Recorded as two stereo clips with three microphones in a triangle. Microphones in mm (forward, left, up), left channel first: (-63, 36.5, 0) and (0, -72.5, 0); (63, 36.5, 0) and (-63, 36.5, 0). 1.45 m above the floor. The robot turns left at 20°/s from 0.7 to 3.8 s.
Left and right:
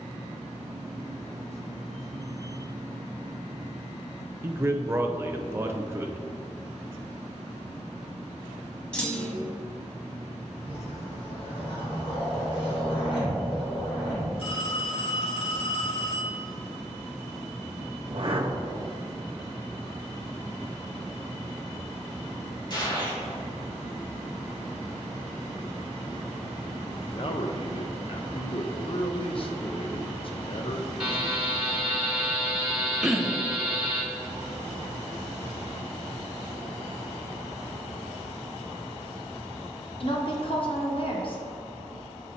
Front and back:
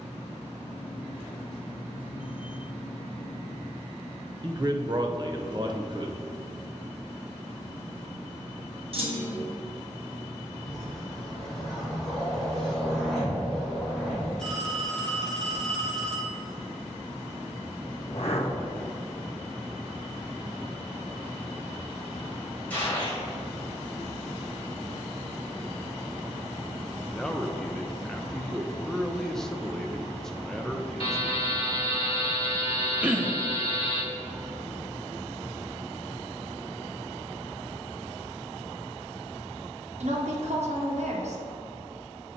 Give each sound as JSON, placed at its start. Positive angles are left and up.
{"t": 4.4, "sound": "a man speaking", "azimuth_deg": -130, "distance_m": 0.7}
{"t": 8.9, "sound": "a clunk", "azimuth_deg": -160, "distance_m": 1.1}
{"t": 10.6, "sound": "a whoosh", "azimuth_deg": 85, "distance_m": 1.7}
{"t": 14.4, "sound": "a phone ringing", "azimuth_deg": 85, "distance_m": 1.6}
{"t": 18.0, "sound": "a whoosh", "azimuth_deg": -25, "distance_m": 0.5}
{"t": 22.7, "sound": "a gunshot", "azimuth_deg": 75, "distance_m": 2.0}
{"t": 27.1, "sound": "a man speaking", "azimuth_deg": 85, "distance_m": 0.6}
{"t": 31.0, "sound": "a buzzer", "azimuth_deg": 20, "distance_m": 1.7}
{"t": 33.0, "sound": "throat clearing", "azimuth_deg": -135, "distance_m": 0.7}
{"t": 40.0, "sound": "a woman speaking", "azimuth_deg": 160, "distance_m": 0.9}